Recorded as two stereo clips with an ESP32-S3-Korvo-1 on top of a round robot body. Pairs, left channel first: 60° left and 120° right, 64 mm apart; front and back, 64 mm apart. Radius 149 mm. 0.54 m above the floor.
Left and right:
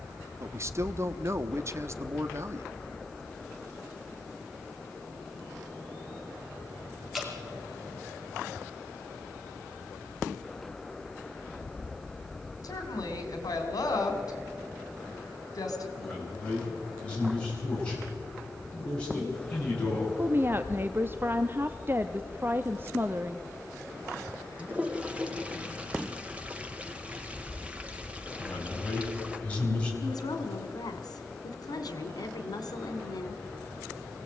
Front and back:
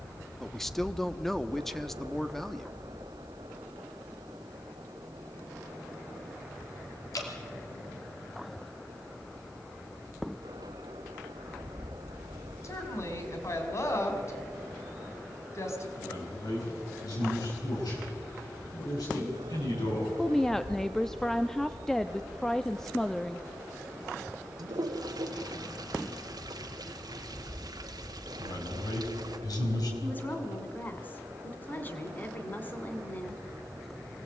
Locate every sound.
0.4 s a man speaking: 85° right, 1.0 m
7.1 s dripping: 30° right, 3 m
12.6 s a woman speaking: 40° left, 3.5 m
16.0 s a man speaking: 10° right, 9 m
20.2 s a woman speaking: 80° right, 0.9 m
24.6 s a toilet flushing: 170° left, 1.3 m
28.4 s a man speaking: 10° right, 5 m
30.0 s a woman speaking: 60° left, 2.5 m